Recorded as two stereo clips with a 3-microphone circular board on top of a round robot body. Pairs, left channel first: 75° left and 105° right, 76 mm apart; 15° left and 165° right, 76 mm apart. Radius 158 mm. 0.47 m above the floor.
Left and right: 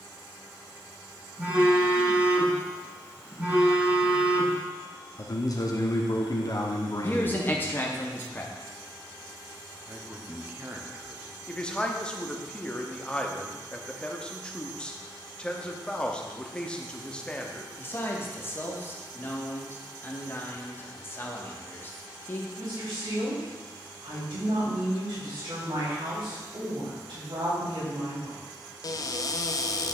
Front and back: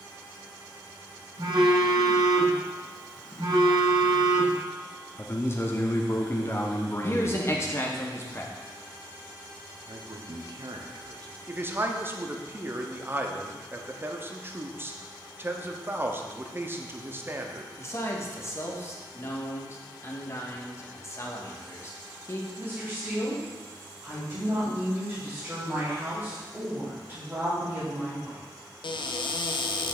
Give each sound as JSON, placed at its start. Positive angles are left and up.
{"t": 1.4, "sound": "a phone buzzing", "azimuth_deg": -170, "distance_m": 3.0}
{"t": 5.2, "sound": "a man speaking", "azimuth_deg": 65, "distance_m": 1.2}
{"t": 7.0, "sound": "a man speaking", "azimuth_deg": 30, "distance_m": 1.2}
{"t": 9.9, "sound": "a man speaking", "azimuth_deg": -170, "distance_m": 1.2}
{"t": 11.5, "sound": "a man speaking", "azimuth_deg": 145, "distance_m": 1.0}
{"t": 17.8, "sound": "a man speaking", "azimuth_deg": 35, "distance_m": 1.6}
{"t": 22.6, "sound": "a woman speaking", "azimuth_deg": -105, "distance_m": 3.0}
{"t": 28.8, "sound": "a cupboard door", "azimuth_deg": 30, "distance_m": 0.5}